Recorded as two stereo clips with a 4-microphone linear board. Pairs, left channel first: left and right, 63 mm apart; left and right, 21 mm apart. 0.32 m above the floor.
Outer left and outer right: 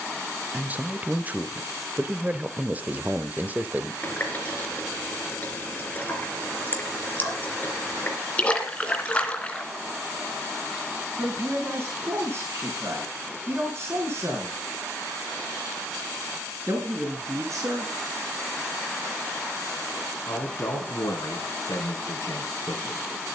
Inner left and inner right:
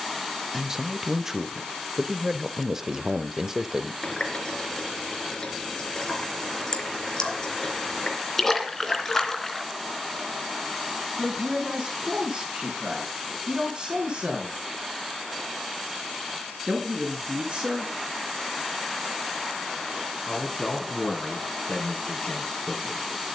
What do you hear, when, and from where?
0.5 s a man speaking: 25° right (ahead or behind), 0.9 m
4.0 s a running tap: 30° left (ahead or behind), 3 m
8.4 s a splash: 20° left (ahead or behind), 2 m
11.2 s a man speaking: 40° right (ahead or behind), 4 m
16.7 s a man speaking: 50° right (ahead or behind), 4 m
20.3 s a man speaking: 55° left (ahead or behind), 3.5 m